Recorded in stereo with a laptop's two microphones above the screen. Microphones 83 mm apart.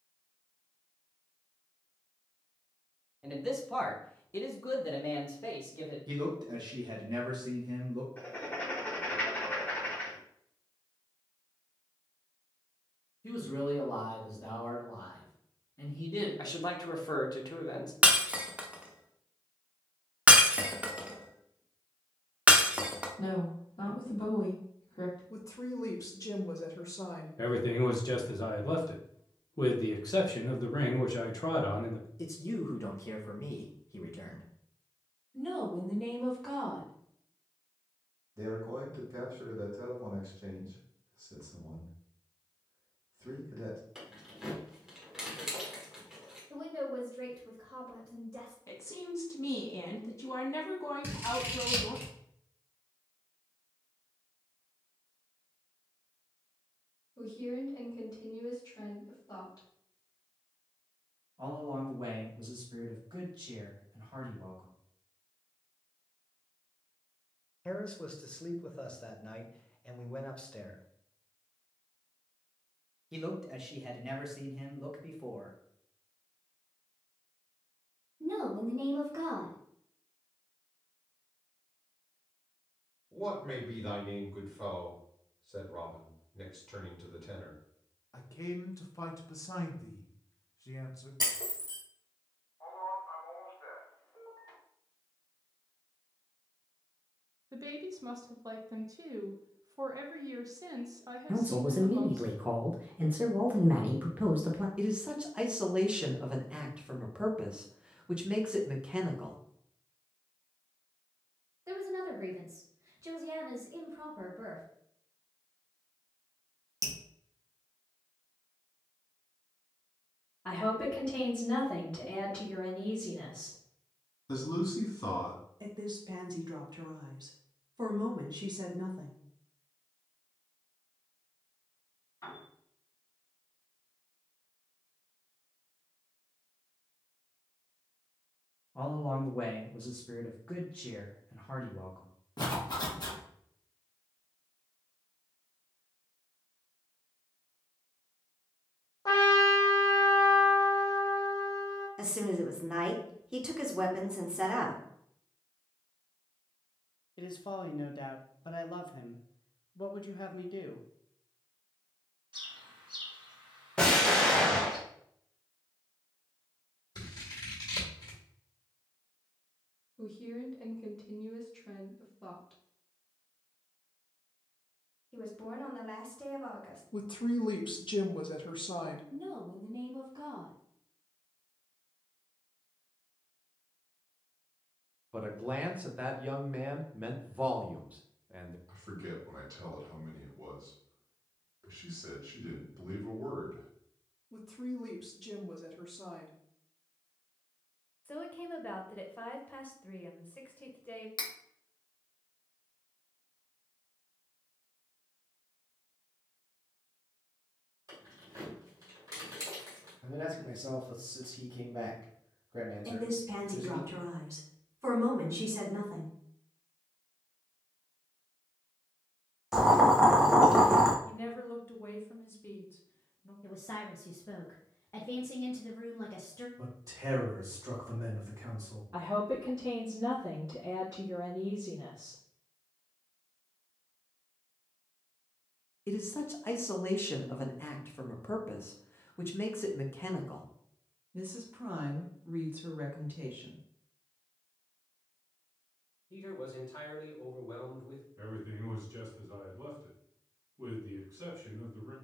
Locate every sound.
3.2 s a man speaking: 15° right (ahead or behind), 1.0 m; by 6.0 s 45° left (ahead or behind), 1.4 m
6.1 s a man speaking: 55° right (ahead or behind), 0.9 m
8.2 s writing: 20° left (ahead or behind), 1.2 m
13.2 s a man speaking: 40° left (ahead or behind), 1.3 m
16.4 s a man speaking: 50° left (ahead or behind), 0.9 m
18.0 s breaking glass: 15° right (ahead or behind), 0.6 m
23.2 s a woman speaking: 75° left (ahead or behind), 1.2 m
25.3 s a woman speaking: 40° left (ahead or behind), 0.9 m
27.4 s a man speaking: 50° left (ahead or behind), 0.7 m
32.2 s a man speaking: 35° left (ahead or behind), 0.8 m
35.3 s a woman speaking: centre (ahead or behind), 1.3 m
38.4 s a man speaking: 45° right (ahead or behind), 2.0 m
44.0 s keys jangling: 5° right (ahead or behind), 1.1 m
46.5 s a woman speaking: 35° right (ahead or behind), 1.6 m
48.7 s a woman speaking: 40° left (ahead or behind), 1.3 m
51.0 s scissors: 25° right (ahead or behind), 1.0 m
57.2 s a woman speaking: 45° left (ahead or behind), 1.7 m
61.4 s a man speaking: 65° right (ahead or behind), 1.7 m
67.7 s a man speaking: 15° left (ahead or behind), 0.9 m
73.1 s a man speaking: 5° right (ahead or behind), 0.8 m
78.2 s a woman speaking: 40° right (ahead or behind), 0.9 m
83.1 s a man speaking: centre (ahead or behind), 1.2 m
88.1 s a man speaking: 40° left (ahead or behind), 0.7 m
91.2 s breaking glass: 55° right (ahead or behind), 1.7 m
92.6 s a man speaking: 50° left (ahead or behind), 1.8 m
97.5 s a woman speaking: 45° right (ahead or behind), 0.6 m
101.3 s a man speaking: 20° right (ahead or behind), 0.5 m
104.8 s a man speaking: 10° right (ahead or behind), 0.6 m
111.7 s a woman speaking: 40° right (ahead or behind), 1.0 m
116.8 s dripping: 40° right (ahead or behind), 0.6 m
120.5 s a woman speaking: 15° left (ahead or behind), 1.1 m
124.3 s a man speaking: 55° left (ahead or behind), 1.7 m
125.6 s a woman speaking: 55° right (ahead or behind), 0.8 m
132.2 s a piano: 45° left (ahead or behind), 1.8 m
138.8 s a man speaking: 15° left (ahead or behind), 0.5 m
142.4 s a zipper: 55° left (ahead or behind), 1.2 m
149.1 s a trumpet: 45° left (ahead or behind), 0.8 m
152.0 s a woman speaking: 10° right (ahead or behind), 0.8 m
157.2 s a man speaking: 65° left (ahead or behind), 0.5 m
162.3 s a bird: 70° right (ahead or behind), 1.0 m
163.8 s an explosion: 10° left (ahead or behind), 0.8 m
166.9 s scissors: 55° left (ahead or behind), 1.4 m
170.0 s a woman speaking: 5° left (ahead or behind), 0.6 m
175.1 s a woman speaking: 15° left (ahead or behind), 1.1 m
176.9 s a woman speaking: 80° left, 0.7 m
179.1 s a woman speaking: 60° right (ahead or behind), 1.7 m
185.1 s a man speaking: 20° right (ahead or behind), 0.5 m
188.7 s a man speaking: 50° right (ahead or behind), 1.9 m
194.3 s a woman speaking: 5° left (ahead or behind), 0.7 m
198.1 s a woman speaking: 20° left (ahead or behind), 0.9 m
201.2 s cutlery clinking: 70° left (ahead or behind), 0.5 m
207.9 s keys jangling: 50° right (ahead or behind), 1.9 m
210.0 s a man speaking: 65° right (ahead or behind), 1.8 m
212.8 s a woman speaking: 40° right (ahead or behind), 2.0 m
219.5 s boiling: 5° right (ahead or behind), 0.9 m
221.1 s a woman speaking: 30° left (ahead or behind), 0.8 m
223.4 s a woman speaking: 30° left (ahead or behind), 0.5 m
226.6 s a man speaking: 45° right (ahead or behind), 2.0 m
228.9 s a woman speaking: 40° right (ahead or behind), 1.1 m
235.9 s a man speaking: 30° left (ahead or behind), 0.6 m
241.1 s a woman speaking: 25° right (ahead or behind), 0.6 m
246.1 s a man speaking: 50° left (ahead or behind), 1.8 m
248.2 s a man speaking: 40° right (ahead or behind), 2.0 m